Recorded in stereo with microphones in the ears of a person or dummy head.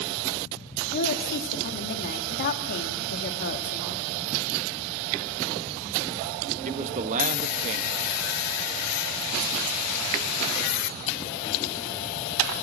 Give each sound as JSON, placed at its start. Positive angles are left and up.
{"t": 0.9, "sound": "a woman speaking", "side_deg": 55, "distance_m": 1.9}
{"t": 6.7, "sound": "a man speaking", "side_deg": -40, "distance_m": 1.5}